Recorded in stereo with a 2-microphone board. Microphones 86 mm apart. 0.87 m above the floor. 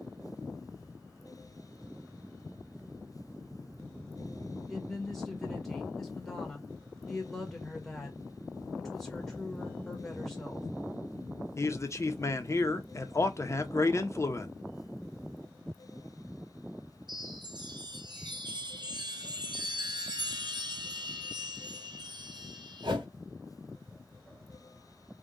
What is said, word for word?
He had been his divinity, his Madonna. He had loved in her that which was her truer, her better self. He is the chief man here and ought to have great influence.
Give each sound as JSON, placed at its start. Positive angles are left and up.
{"t": 4.7, "sound": "a woman speaking", "side_deg": 5, "distance_m": 0.9}
{"t": 11.6, "sound": "a man speaking", "side_deg": 35, "distance_m": 0.7}
{"t": 17.1, "sound": "a chime", "side_deg": -60, "distance_m": 1.1}
{"t": 22.8, "sound": "a whoosh", "side_deg": -70, "distance_m": 2.0}